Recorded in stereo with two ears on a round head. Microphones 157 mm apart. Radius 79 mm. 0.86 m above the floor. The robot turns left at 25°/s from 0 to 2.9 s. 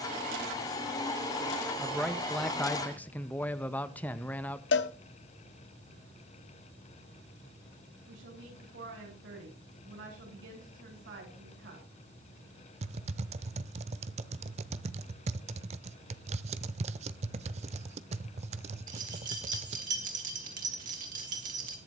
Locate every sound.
1.8 s a man speaking: centre (ahead or behind), 0.8 m; by 4.6 s 10° left (ahead or behind), 0.8 m
4.7 s a cowbell: 75° left (ahead or behind), 1.2 m
8.1 s a woman speaking: 85° right, 8.5 m
12.8 s typing on a keyboard: 35° right (ahead or behind), 0.7 m
18.9 s keys jangling: 50° right (ahead or behind), 3.5 m